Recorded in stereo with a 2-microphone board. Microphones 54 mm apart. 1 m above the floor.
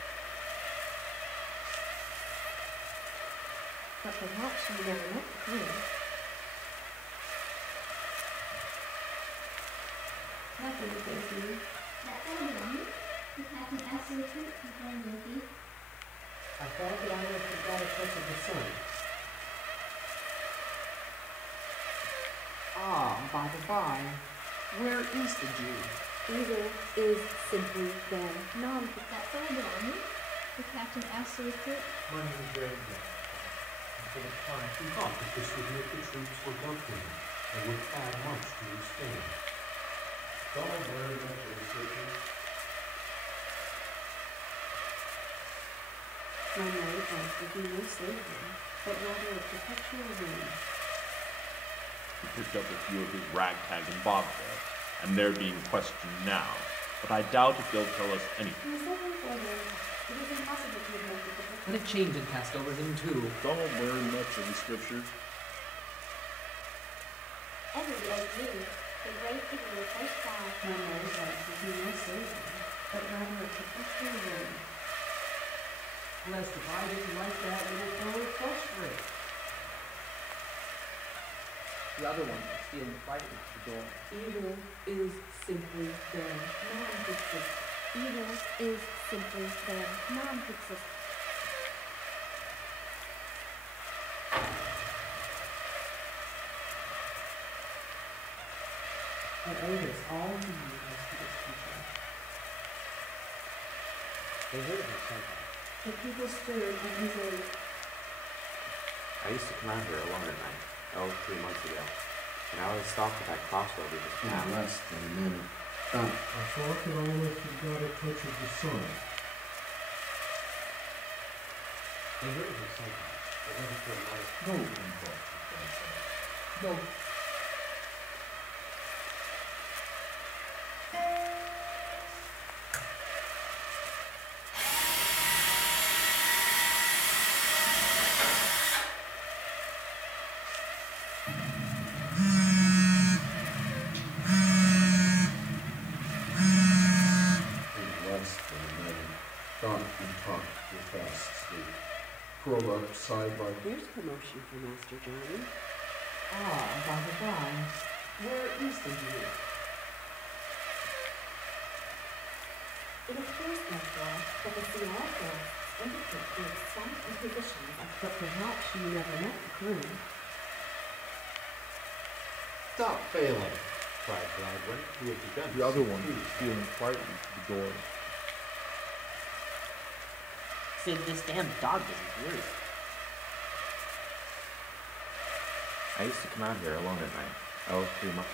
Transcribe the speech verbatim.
But perhaps you never met the Queen. Nothing, thank you. That's all you want? You have an absolute companion. I thought that I would have got a touch of the sun. Ah, by the by, where is the Jew? Either is simply then non. That's all you want? The captain absolutely. My name is very good. For the time, he thought that this would make the troops look up to him and would add much to his fame. Don't very much of a certain. My maid has to be no slavery, but rather a perpetual reign. He picked up a few of his ragtag and bobtail, and they're being questioned now, but I doubt if they'll tell us anything. It is impossible to admit that the... And a change had passed over him, too. Don't learn much of the scriptures. Every like you, the great people of first class. My marriage life will be no slavery, but rather a perpetual reign. Lest if I didn't like that little fellow frustrate. The other one was stealing quietly to the door. Evil is simply their non-existence. Evil is simply their non-existence. I owe this all to you as to this future. They heard of it somehow. The people stirred in his aid. I used to command her alone at night, oh, three months ago. And I always stopped at that crossroad with this path. In less than a minute. Done. I thought that I would have got a touch of the sun. They heard of it somehow. It wasn't for a lot of... No important. No. Curled up side by... There's promotion for Master Johnny. Ah, by the by, where is the Jew? It appears, therefore, that the Seattle indicate the extent and position of... But perhaps you never met the Queen. Stop failing, cried Gladwin, who had begun the other one was stealing quietly to the door. Sid, this damn dog doesn't hear you. I used to command here alone at night. Oh, three months.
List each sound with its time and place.
4.0 s a woman speaking: 70° right (ahead or behind), 1.3 m
10.6 s a woman speaking: 70° right (ahead or behind), 4 m
12.0 s a woman speaking: 40° right (ahead or behind), 7.5 m
16.6 s a man speaking: 50° left (ahead or behind), 2.5 m
22.8 s a woman speaking: 65° left (ahead or behind), 1.9 m
26.3 s a woman speaking: 55° right (ahead or behind), 1.3 m
29.1 s a woman speaking: 70° right (ahead or behind), 1.4 m
32.1 s a man speaking: 20° left (ahead or behind), 3.5 m
34.8 s a man speaking: 80° left, 3 m
40.5 s a man speaking: 35° left (ahead or behind), 6.5 m
46.5 s a woman speaking: 40° right (ahead or behind), 2.0 m
52.2 s a man speaking: 15° left (ahead or behind), 0.7 m
58.6 s a woman speaking: 80° left, 3.5 m
61.7 s a man speaking: 10° left (ahead or behind), 1.4 m
63.4 s a man speaking: 75° left (ahead or behind), 0.9 m
67.7 s a woman speaking: 50° left (ahead or behind), 2.0 m
70.6 s a woman speaking: 45° right (ahead or behind), 4.5 m
76.2 s a woman speaking: 35° left (ahead or behind), 7 m
82.0 s a man speaking: 40° right (ahead or behind), 1.3 m
84.1 s a woman speaking: 5° left (ahead or behind), 2.5 m
87.9 s a woman speaking: 10° left (ahead or behind), 1.0 m
94.3 s an explosion: 30° right (ahead or behind), 2.5 m
99.4 s a woman speaking: 40° right (ahead or behind), 3 m
104.5 s a man speaking: 35° left (ahead or behind), 1.0 m
105.8 s a woman speaking: 15° right (ahead or behind), 5.5 m
109.2 s a man speaking: 55° left (ahead or behind), 1.2 m
114.2 s a man speaking: 40° right (ahead or behind), 1.6 m
116.3 s a man speaking: 65° right (ahead or behind), 3.5 m
122.2 s a man speaking: 55° left (ahead or behind), 2 m
124.4 s a man speaking: 80° left, 4 m
130.9 s a guitar: 5° right (ahead or behind), 8 m
132.7 s a crack: 10° left (ahead or behind), 1.7 m
134.5 s a drill: 10° left (ahead or behind), 5.5 m
141.3 s a phone buzzing: 55° right (ahead or behind), 1.4 m
147.7 s a man speaking: 65° left (ahead or behind), 2 m
153.6 s a woman speaking: 40° left (ahead or behind), 1.0 m
156.3 s a woman speaking: 65° left (ahead or behind), 2.5 m
163.1 s a woman speaking: 80° left, 3 m
168.0 s a woman speaking: 60° left (ahead or behind), 4 m
172.8 s a man speaking: 25° right (ahead or behind), 1.6 m
175.5 s a man speaking: 75° left (ahead or behind), 0.6 m
180.8 s a man speaking: 15° left (ahead or behind), 1.0 m
186.0 s a man speaking: 40° right (ahead or behind), 0.9 m